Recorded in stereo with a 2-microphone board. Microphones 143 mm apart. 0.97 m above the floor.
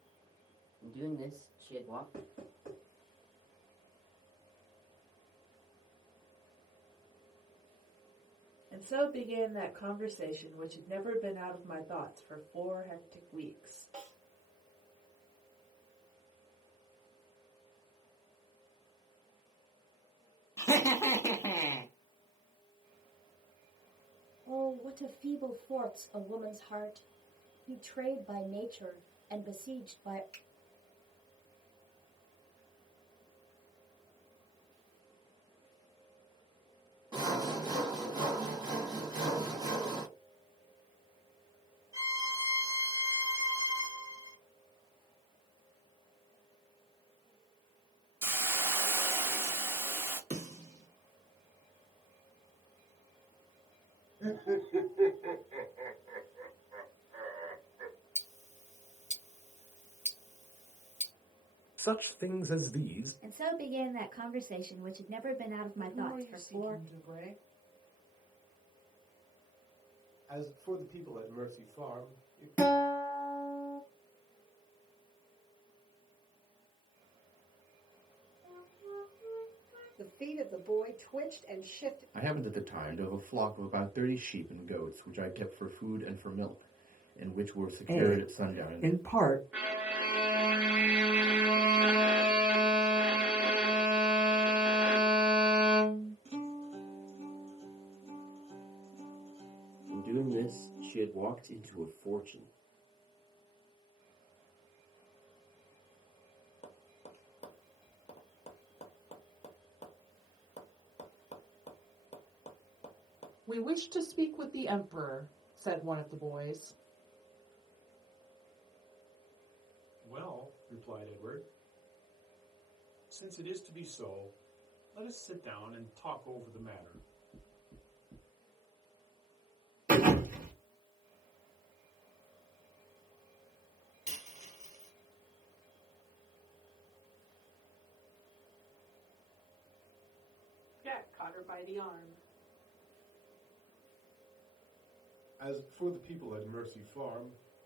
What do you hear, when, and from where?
0.8 s a man speaking: 35° right (ahead or behind), 1.1 m; by 2.0 s 10° right (ahead or behind), 1.3 m
2.1 s knocking: 70° right (ahead or behind), 1.9 m
8.7 s a woman speaking: 65° right (ahead or behind), 1.4 m
13.9 s a snare drum: 70° right (ahead or behind), 1.4 m
20.6 s laughter: 20° left (ahead or behind), 0.6 m
24.5 s a woman speaking: 75° right (ahead or behind), 1.5 m
30.3 s a finger snap: 45° right (ahead or behind), 1.6 m
37.1 s sawing: 30° right (ahead or behind), 1.2 m
41.9 s a violin: 25° right (ahead or behind), 1.0 m
48.2 s a hiss: 15° right (ahead or behind), 0.5 m
50.3 s a snare drum: 50° right (ahead or behind), 1.3 m
54.2 s laughter: 45° right (ahead or behind), 1.2 m
58.1 s ticking: 55° left (ahead or behind), 0.5 m
61.8 s a man speaking: 15° left (ahead or behind), 0.5 m
63.2 s a woman speaking: 75° right (ahead or behind), 0.6 m
65.8 s a woman speaking: 70° right (ahead or behind), 1.2 m
70.3 s a man speaking: 25° right (ahead or behind), 1.3 m
72.6 s a guitar: 10° left (ahead or behind), 1.0 m
78.4 s a flute: 40° right (ahead or behind), 0.8 m
80.0 s a woman speaking: 75° right (ahead or behind), 1.3 m
82.1 s a man speaking: 70° right (ahead or behind), 0.7 m
87.9 s a man speaking: 10° left (ahead or behind), 1.0 m
89.5 s a violin: 10° right (ahead or behind), 0.6 m
96.2 s a guitar: 45° right (ahead or behind), 1.0 m
99.9 s a man speaking: 70° right (ahead or behind), 1.0 m
106.6 s tapping: 55° left (ahead or behind), 0.6 m
113.5 s a woman speaking: 30° right (ahead or behind), 0.7 m
120.0 s a man speaking: 45° right (ahead or behind), 1.7 m
126.5 s knocking: 45° right (ahead or behind), 0.8 m
129.9 s a thud: 75° right (ahead or behind), 0.9 m
134.1 s a dropped coin: 55° left (ahead or behind), 1.0 m
140.8 s a woman speaking: 65° right (ahead or behind), 1.9 m
145.4 s a man speaking: 65° right (ahead or behind), 1.7 m